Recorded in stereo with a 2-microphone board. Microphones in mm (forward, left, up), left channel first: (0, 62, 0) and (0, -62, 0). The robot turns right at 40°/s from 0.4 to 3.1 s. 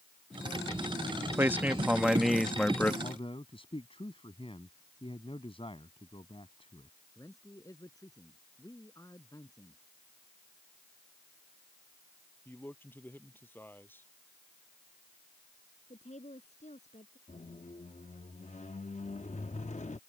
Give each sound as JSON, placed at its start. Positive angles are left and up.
{"t": 1.4, "sound": "a man speaking", "azimuth_deg": -35}
{"t": 3.0, "sound": "a man speaking", "side_deg": 50}
{"t": 7.2, "sound": "a man speaking", "side_deg": 30}
{"t": 12.4, "sound": "a man speaking", "side_deg": 15}
{"t": 15.9, "sound": "a woman speaking", "side_deg": 70}
{"t": 17.3, "sound": "a squeak", "side_deg": 70}